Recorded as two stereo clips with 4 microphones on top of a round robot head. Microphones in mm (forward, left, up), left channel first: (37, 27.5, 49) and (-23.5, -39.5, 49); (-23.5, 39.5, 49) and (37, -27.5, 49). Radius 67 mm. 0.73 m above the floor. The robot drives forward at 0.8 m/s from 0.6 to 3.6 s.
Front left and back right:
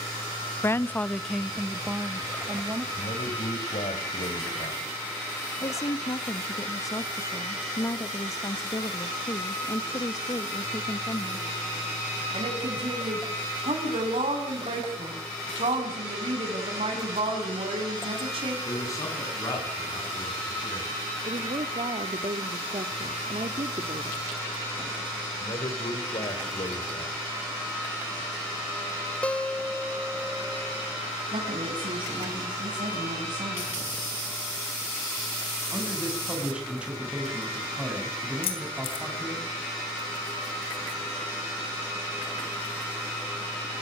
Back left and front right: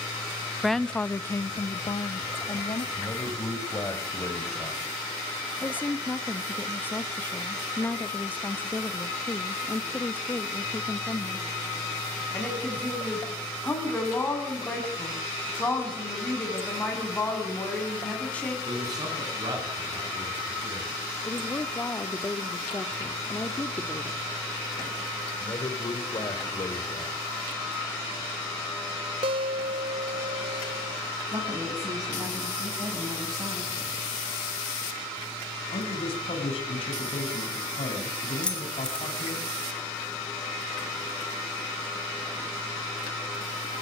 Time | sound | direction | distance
0.6 | a woman speaking | 40° left | 0.8 m
3.0 | a man speaking | 65° left | 5 m
5.6 | a woman speaking | 70° left | 1.2 m
12.3 | a woman speaking | 155° right | 8.5 m
18.6 | a man speaking | 5° right | 8.5 m
21.2 | a woman speaking | 160° right | 1.6 m
25.4 | a man speaking | 85° left | 4 m
29.2 | a guitar | 30° right | 0.7 m
31.3 | a woman speaking | 105° right | 6.5 m
35.7 | a man speaking | 150° left | 7 m
38.4 | keys jangling | 55° left | 4.5 m